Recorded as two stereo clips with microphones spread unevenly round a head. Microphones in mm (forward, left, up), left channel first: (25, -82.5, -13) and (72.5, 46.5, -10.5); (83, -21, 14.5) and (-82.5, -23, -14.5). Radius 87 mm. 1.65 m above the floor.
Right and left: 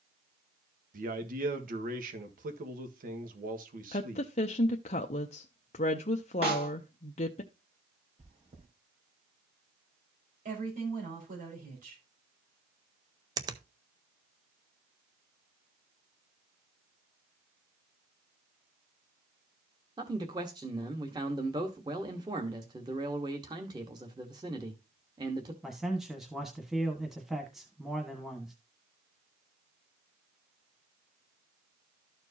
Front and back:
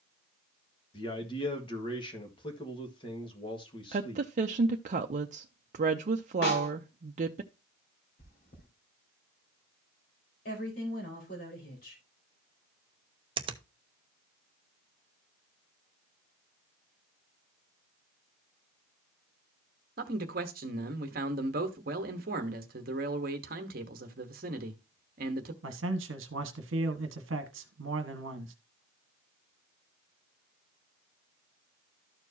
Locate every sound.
0.9 s a man speaking: 60° left, 1.5 m
3.9 s a woman speaking: 135° right, 0.5 m
6.4 s a snare drum: 25° left, 6.5 m
8.2 s chewing: 30° left, 3 m
10.4 s a woman speaking: 45° left, 4.5 m
13.4 s a finger snap: 120° left, 0.5 m
20.0 s a man speaking: 140° left, 1.1 m
25.6 s a man speaking: 155° left, 1.2 m